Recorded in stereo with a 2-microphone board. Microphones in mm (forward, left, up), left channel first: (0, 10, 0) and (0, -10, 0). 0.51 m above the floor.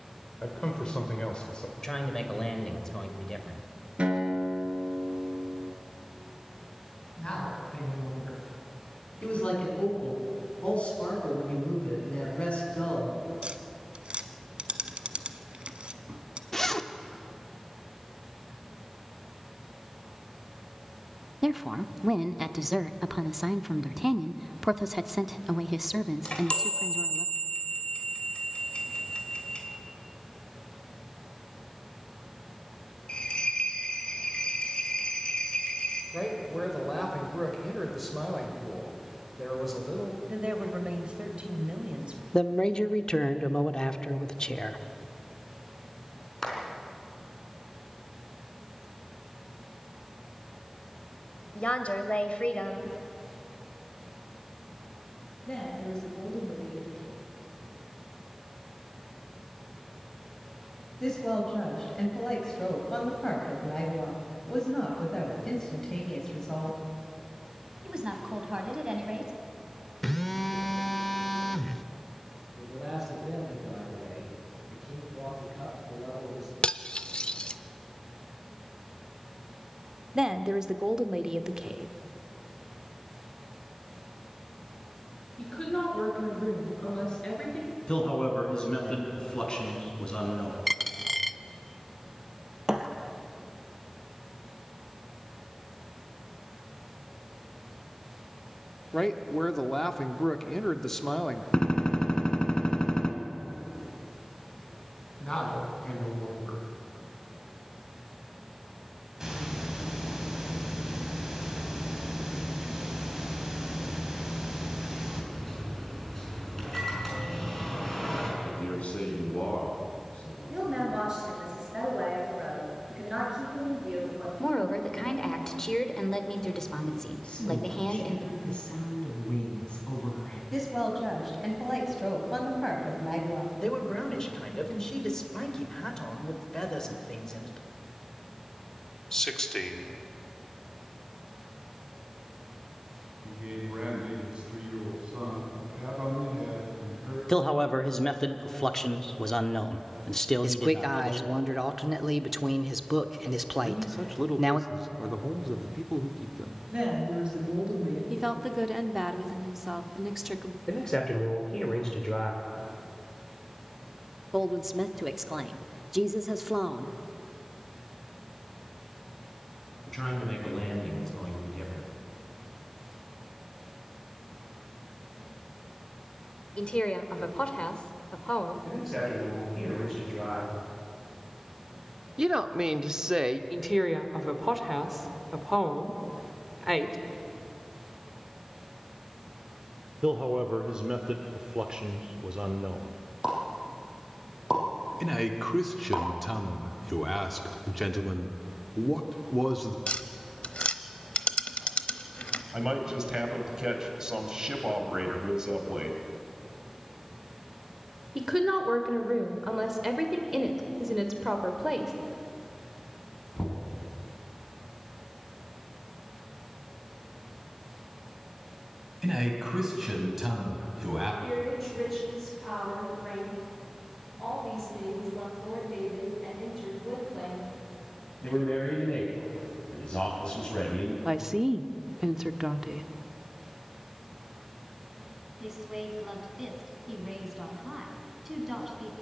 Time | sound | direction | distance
0.4 | a man speaking | 45° left (ahead or behind) | 1.7 m
1.8 | a man speaking | 25° left (ahead or behind) | 2.5 m
4.0 | a guitar | 65° right (ahead or behind) | 3.5 m
7.2 | a man speaking | 45° left (ahead or behind) | 7 m
9.2 | a man speaking | 75° left (ahead or behind) | 5.5 m
13.4 | tapping | 55° right (ahead or behind) | 0.9 m
16.5 | a zipper | 15° left (ahead or behind) | 0.8 m
21.4 | a woman speaking | 15° right (ahead or behind) | 0.7 m
26.2 | a chime | 55° left (ahead or behind) | 3 m
33.1 | a bell | 55° left (ahead or behind) | 2.5 m
36.1 | a man speaking | centre (ahead or behind) | 2.5 m
40.3 | a woman speaking | 55° right (ahead or behind) | 2.5 m
42.3 | a man speaking | 30° left (ahead or behind) | 0.9 m
46.4 | a clap | 15° left (ahead or behind) | 4 m
51.5 | a woman speaking | 70° left (ahead or behind) | 2.0 m
55.5 | a woman speaking | 30° left (ahead or behind) | 7.5 m
61.0 | a woman speaking | 20° left (ahead or behind) | 3.5 m
67.8 | a woman speaking | 40° right (ahead or behind) | 3 m
70.0 | a phone buzzing | 5° left (ahead or behind) | 0.6 m
72.6 | a man speaking | 10° right (ahead or behind) | 6.5 m
76.6 | cutlery clinking | 45° left (ahead or behind) | 0.6 m
80.2 | a woman speaking | 30° right (ahead or behind) | 1.0 m
85.4 | a woman speaking | 35° left (ahead or behind) | 6.5 m
87.9 | a man speaking | 40° left (ahead or behind) | 5 m
90.7 | a dropped coin | 5° left (ahead or behind) | 0.6 m
92.7 | a thud | 25° right (ahead or behind) | 1.9 m
98.9 | a man speaking | 15° left (ahead or behind) | 0.9 m
101.5 | a gunshot | 45° left (ahead or behind) | 1.6 m
105.2 | a man speaking | 35° left (ahead or behind) | 4.5 m
109.2 | a hiss | 25° right (ahead or behind) | 4 m
115.3 | a microwave | 10° left (ahead or behind) | 6 m
118.4 | a man speaking | 80° left | 5 m
120.5 | a woman speaking | 20° right (ahead or behind) | 8 m
124.4 | a woman speaking | 20° left (ahead or behind) | 1.9 m
127.2 | a woman speaking | 60° left (ahead or behind) | 4.5 m
130.5 | a woman speaking | 5° left (ahead or behind) | 4 m
133.6 | a man speaking | 25° left (ahead or behind) | 2.5 m
139.1 | a man speaking | 20° left (ahead or behind) | 1.5 m
143.2 | a man speaking | 50° right (ahead or behind) | 4.5 m
147.3 | a man speaking | 15° left (ahead or behind) | 1.1 m
150.4 | a man speaking | 10° right (ahead or behind) | 1.0 m
153.6 | a man speaking | 5° right (ahead or behind) | 1.1 m
156.7 | a woman speaking | 35° right (ahead or behind) | 7.5 m
158.1 | a woman speaking | 15° right (ahead or behind) | 1.1 m
160.7 | a man speaking | 25° left (ahead or behind) | 1.8 m
164.3 | a woman speaking | 15° right (ahead or behind) | 0.9 m
169.9 | a man speaking | 10° left (ahead or behind) | 5.5 m
176.6 | a woman speaking | 55° left (ahead or behind) | 1.5 m
178.7 | a man speaking | 5° right (ahead or behind) | 10 m
182.2 | a woman speaking | 35° right (ahead or behind) | 0.9 m
183.5 | a woman speaking | 5° right (ahead or behind) | 1.5 m
190.0 | a man speaking | 40° right (ahead or behind) | 1.0 m
193.2 | a pop | 30° right (ahead or behind) | 6 m
195.0 | a man speaking | centre (ahead or behind) | 1.1 m
199.9 | tapping | 70° left (ahead or behind) | 0.9 m
202.5 | a man speaking | 30° right (ahead or behind) | 2.5 m
208.2 | a woman speaking | 15° right (ahead or behind) | 1.5 m
213.4 | knocking | 20° left (ahead or behind) | 3.5 m
219.0 | a man speaking | 10° right (ahead or behind) | 3.5 m
221.2 | a woman speaking | centre (ahead or behind) | 10 m
228.2 | a man speaking | 45° left (ahead or behind) | 3 m
231.1 | a woman speaking | 25° right (ahead or behind) | 0.9 m
235.4 | a woman speaking | 10° right (ahead or behind) | 4 m